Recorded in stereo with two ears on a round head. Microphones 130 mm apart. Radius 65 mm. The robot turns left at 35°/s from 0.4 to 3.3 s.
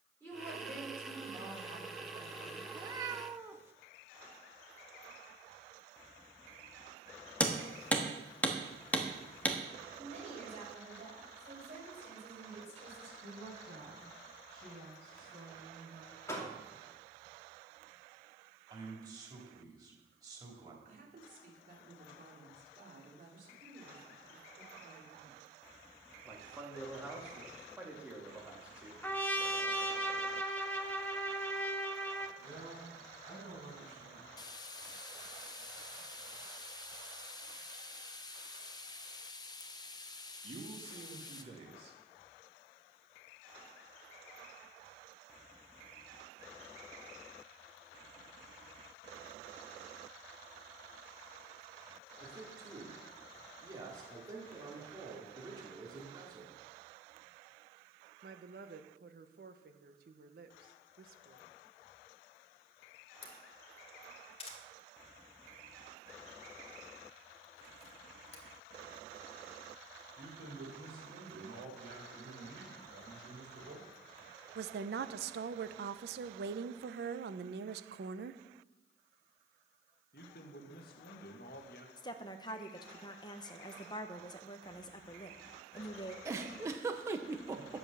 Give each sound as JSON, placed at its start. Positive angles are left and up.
{"t": 0.2, "sound": "a woman speaking", "azimuth_deg": 20, "distance_m": 5.0}
{"t": 2.7, "sound": "a cat meowing", "side_deg": -35, "distance_m": 0.9}
{"t": 7.4, "sound": "hammering", "side_deg": 10, "distance_m": 1.3}
{"t": 10.0, "sound": "a woman speaking", "side_deg": -50, "distance_m": 5.0}
{"t": 13.2, "sound": "a woman speaking", "side_deg": -45, "distance_m": 7.0}
{"t": 16.3, "sound": "a door slam", "side_deg": 20, "distance_m": 2.0}
{"t": 18.7, "sound": "a man speaking", "side_deg": -30, "distance_m": 3.5}
{"t": 20.9, "sound": "a woman speaking", "side_deg": -60, "distance_m": 3.5}
{"t": 26.2, "sound": "a man speaking", "side_deg": -10, "distance_m": 2.5}
{"t": 29.0, "sound": "a trumpet", "side_deg": 10, "distance_m": 1.1}
{"t": 32.4, "sound": "a man speaking", "side_deg": -35, "distance_m": 8.0}
{"t": 34.4, "sound": "frying", "side_deg": 25, "distance_m": 0.7}
{"t": 40.4, "sound": "a man speaking", "side_deg": -40, "distance_m": 2.5}
{"t": 52.2, "sound": "a man speaking", "side_deg": -25, "distance_m": 4.0}
{"t": 58.2, "sound": "a woman speaking", "side_deg": -70, "distance_m": 1.2}
{"t": 63.2, "sound": "a camera shutter", "side_deg": 45, "distance_m": 2.0}
{"t": 70.2, "sound": "a man speaking", "side_deg": -80, "distance_m": 5.0}
{"t": 74.5, "sound": "a woman speaking", "side_deg": -80, "distance_m": 0.8}
{"t": 80.1, "sound": "a man speaking", "side_deg": 70, "distance_m": 1.9}
{"t": 82.0, "sound": "a woman speaking", "side_deg": 30, "distance_m": 1.0}
{"t": 86.2, "sound": "a giggle", "side_deg": -20, "distance_m": 1.0}